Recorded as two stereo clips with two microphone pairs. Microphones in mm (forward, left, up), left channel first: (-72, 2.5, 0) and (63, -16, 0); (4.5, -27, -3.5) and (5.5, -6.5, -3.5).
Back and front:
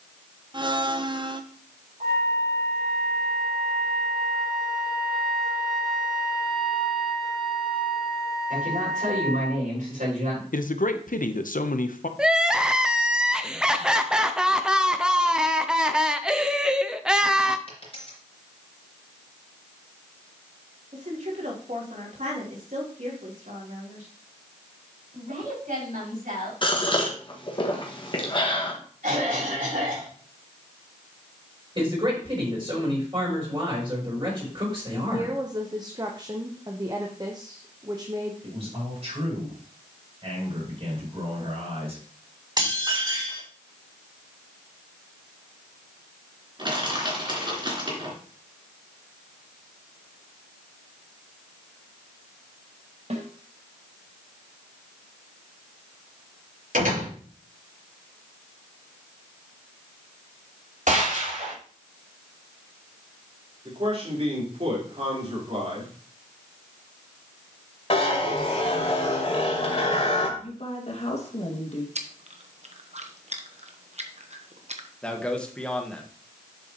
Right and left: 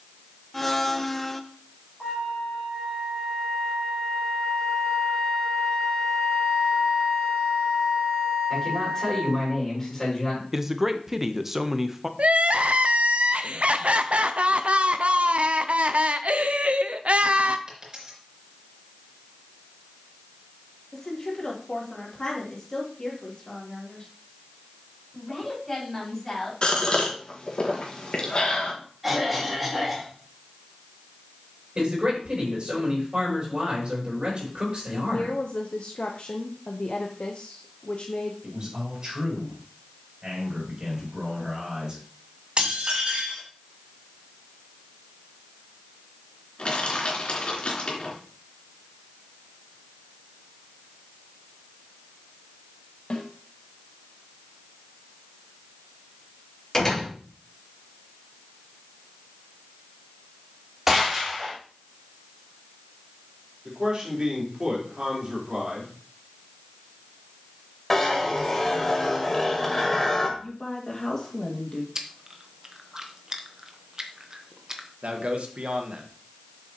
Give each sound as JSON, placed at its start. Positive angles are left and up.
{"t": 0.5, "sound": "a blender", "azimuth_deg": -20, "distance_m": 0.7}
{"t": 2.0, "sound": "a flute", "azimuth_deg": -20, "distance_m": 5.5}
{"t": 8.5, "sound": "a man speaking", "azimuth_deg": -20, "distance_m": 5.0}
{"t": 10.5, "sound": "a man speaking", "azimuth_deg": 165, "distance_m": 0.8}
{"t": 12.2, "sound": "crying", "azimuth_deg": 75, "distance_m": 0.6}
{"t": 17.7, "sound": "a dropped coin", "azimuth_deg": 130, "distance_m": 3.5}
{"t": 20.9, "sound": "a woman speaking", "azimuth_deg": -35, "distance_m": 3.5}
{"t": 25.1, "sound": "a woman speaking", "azimuth_deg": -15, "distance_m": 5.5}
{"t": 26.6, "sound": "a gasp", "azimuth_deg": -135, "distance_m": 1.6}
{"t": 29.0, "sound": "a cough", "azimuth_deg": 5, "distance_m": 4.0}
{"t": 31.8, "sound": "a man speaking", "azimuth_deg": 45, "distance_m": 5.0}
{"t": 35.1, "sound": "a woman speaking", "azimuth_deg": -70, "distance_m": 1.0}
{"t": 38.4, "sound": "a man speaking", "azimuth_deg": 35, "distance_m": 5.0}
{"t": 42.6, "sound": "dishes clattering", "azimuth_deg": 50, "distance_m": 5.0}
{"t": 46.6, "sound": "crushing", "azimuth_deg": -60, "distance_m": 3.5}
{"t": 53.1, "sound": "a snare drum", "azimuth_deg": -45, "distance_m": 1.9}
{"t": 56.7, "sound": "a door slam", "azimuth_deg": -20, "distance_m": 3.5}
{"t": 60.9, "sound": "a gunshot", "azimuth_deg": 15, "distance_m": 4.0}
{"t": 63.6, "sound": "a man speaking", "azimuth_deg": 35, "distance_m": 4.0}
{"t": 67.9, "sound": "a zipper", "azimuth_deg": -165, "distance_m": 2.0}
{"t": 70.4, "sound": "a woman speaking", "azimuth_deg": -150, "distance_m": 2.0}
{"t": 72.0, "sound": "chewing", "azimuth_deg": 25, "distance_m": 1.0}
{"t": 75.0, "sound": "a man speaking", "azimuth_deg": 90, "distance_m": 1.5}